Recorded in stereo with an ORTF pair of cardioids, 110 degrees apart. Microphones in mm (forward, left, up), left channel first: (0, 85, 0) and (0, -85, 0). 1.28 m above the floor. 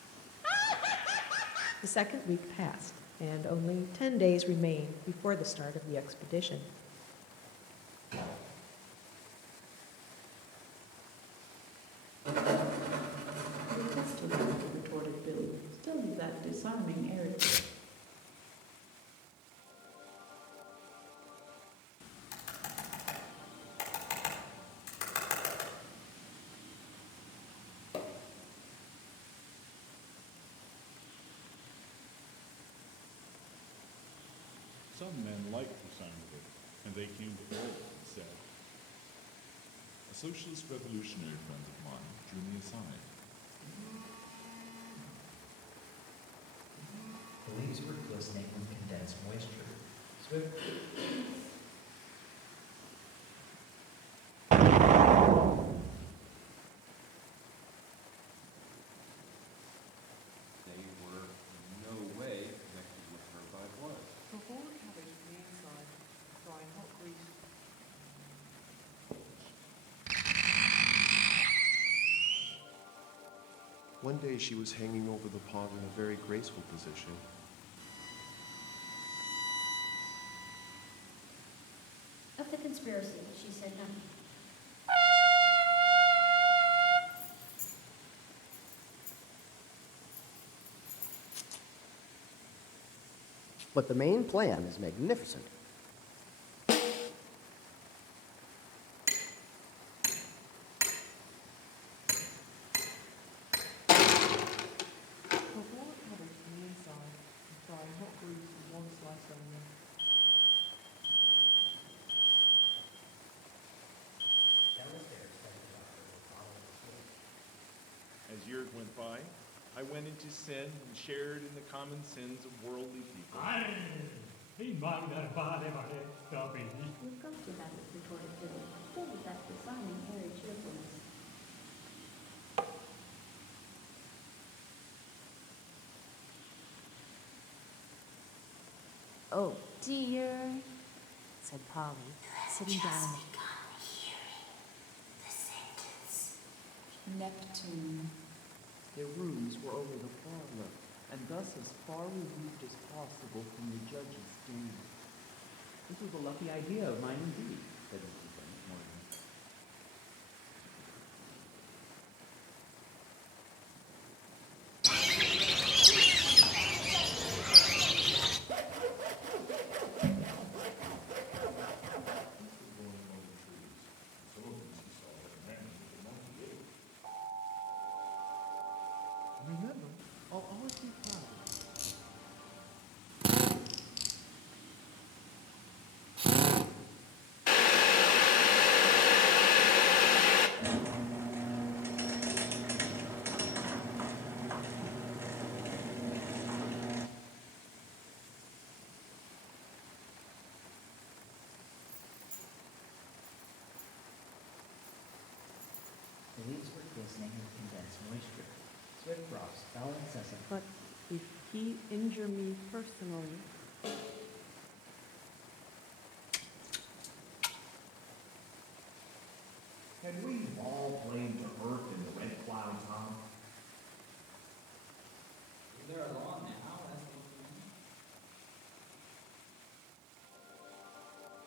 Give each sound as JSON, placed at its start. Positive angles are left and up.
{"t": 0.4, "sound": "laughter", "azimuth_deg": 0, "distance_m": 0.5}
{"t": 1.8, "sound": "a woman speaking", "azimuth_deg": 40, "distance_m": 1.0}
{"t": 8.1, "sound": "a gunshot", "azimuth_deg": -60, "distance_m": 7.0}
{"t": 12.2, "sound": "writing", "azimuth_deg": -60, "distance_m": 3.0}
{"t": 13.7, "sound": "a woman speaking", "azimuth_deg": -60, "distance_m": 2.5}
{"t": 17.4, "sound": "tearing paper", "azimuth_deg": 65, "distance_m": 0.8}
{"t": 22.3, "sound": "typing on a keyboard", "azimuth_deg": 70, "distance_m": 3.5}
{"t": 27.9, "sound": "a pop", "azimuth_deg": 35, "distance_m": 2.5}
{"t": 34.9, "sound": "a man speaking", "azimuth_deg": -45, "distance_m": 1.0}
{"t": 37.5, "sound": "a snare drum", "azimuth_deg": -60, "distance_m": 5.5}
{"t": 40.1, "sound": "a man speaking", "azimuth_deg": 50, "distance_m": 1.5}
{"t": 43.6, "sound": "a phone buzzing", "azimuth_deg": -45, "distance_m": 2.5}
{"t": 47.5, "sound": "a man speaking", "azimuth_deg": 65, "distance_m": 6.0}
{"t": 50.5, "sound": "throat clearing", "azimuth_deg": 50, "distance_m": 6.0}
{"t": 54.5, "sound": "an explosion", "azimuth_deg": -45, "distance_m": 0.6}
{"t": 60.6, "sound": "a man speaking", "azimuth_deg": -25, "distance_m": 1.9}
{"t": 64.3, "sound": "a woman speaking", "azimuth_deg": -5, "distance_m": 2.0}
{"t": 67.4, "sound": "writing", "azimuth_deg": -50, "distance_m": 1.0}
{"t": 74.0, "sound": "a man speaking", "azimuth_deg": 65, "distance_m": 0.9}
{"t": 77.8, "sound": "a violin", "azimuth_deg": 25, "distance_m": 2.5}
{"t": 82.4, "sound": "a woman speaking", "azimuth_deg": 45, "distance_m": 3.0}
{"t": 84.9, "sound": "a trumpet", "azimuth_deg": -30, "distance_m": 0.6}
{"t": 87.1, "sound": "keys jangling", "azimuth_deg": 65, "distance_m": 5.0}
{"t": 91.3, "sound": "tearing paper", "azimuth_deg": 40, "distance_m": 0.9}
{"t": 93.8, "sound": "a man speaking", "azimuth_deg": 15, "distance_m": 0.5}
{"t": 96.7, "sound": "a snare drum", "azimuth_deg": 50, "distance_m": 0.6}
{"t": 99.1, "sound": "hammering", "azimuth_deg": -15, "distance_m": 4.0}
{"t": 103.9, "sound": "crushing", "azimuth_deg": 60, "distance_m": 1.2}
{"t": 105.5, "sound": "a woman speaking", "azimuth_deg": 25, "distance_m": 1.5}
{"t": 110.0, "sound": "a fire alarm", "azimuth_deg": 70, "distance_m": 6.0}
{"t": 114.8, "sound": "a man speaking", "azimuth_deg": 50, "distance_m": 6.5}
{"t": 118.3, "sound": "a man speaking", "azimuth_deg": -5, "distance_m": 1.2}
{"t": 123.3, "sound": "singing", "azimuth_deg": 45, "distance_m": 1.7}
{"t": 127.0, "sound": "a woman speaking", "azimuth_deg": 10, "distance_m": 3.0}
{"t": 132.6, "sound": "tapping", "azimuth_deg": -40, "distance_m": 0.7}
{"t": 139.3, "sound": "a woman speaking", "azimuth_deg": 15, "distance_m": 0.8}
{"t": 142.2, "sound": "whispering", "azimuth_deg": 70, "distance_m": 5.5}
{"t": 147.1, "sound": "a woman speaking", "azimuth_deg": -35, "distance_m": 3.0}
{"t": 148.9, "sound": "a woman speaking", "azimuth_deg": 10, "distance_m": 1.5}
{"t": 155.9, "sound": "a man speaking", "azimuth_deg": 50, "distance_m": 1.3}
{"t": 159.1, "sound": "dishes clattering", "azimuth_deg": -70, "distance_m": 4.5}
{"t": 164.8, "sound": "a bird", "azimuth_deg": 0, "distance_m": 0.9}
{"t": 168.5, "sound": "scissors", "azimuth_deg": -50, "distance_m": 1.1}
{"t": 172.4, "sound": "a man speaking", "azimuth_deg": 45, "distance_m": 5.0}
{"t": 177.0, "sound": "an alarm", "azimuth_deg": -65, "distance_m": 7.0}
{"t": 179.4, "sound": "a man speaking", "azimuth_deg": -65, "distance_m": 0.9}
{"t": 180.7, "sound": "cutlery clinking", "azimuth_deg": 35, "distance_m": 1.5}
{"t": 183.2, "sound": "a drill", "azimuth_deg": -30, "distance_m": 0.6}
{"t": 187.5, "sound": "boiling", "azimuth_deg": 60, "distance_m": 1.4}
{"t": 190.6, "sound": "a squeak", "azimuth_deg": -15, "distance_m": 0.8}
{"t": 201.8, "sound": "keys jangling", "azimuth_deg": -25, "distance_m": 1.8}
{"t": 206.4, "sound": "a man speaking", "azimuth_deg": 20, "distance_m": 2.0}
{"t": 210.5, "sound": "a woman speaking", "azimuth_deg": 10, "distance_m": 0.7}
{"t": 213.8, "sound": "a snare drum", "azimuth_deg": 40, "distance_m": 3.0}
{"t": 216.3, "sound": "a splash", "azimuth_deg": 65, "distance_m": 0.9}
{"t": 220.0, "sound": "a man speaking", "azimuth_deg": -50, "distance_m": 2.0}
{"t": 225.7, "sound": "a man speaking", "azimuth_deg": -50, "distance_m": 4.5}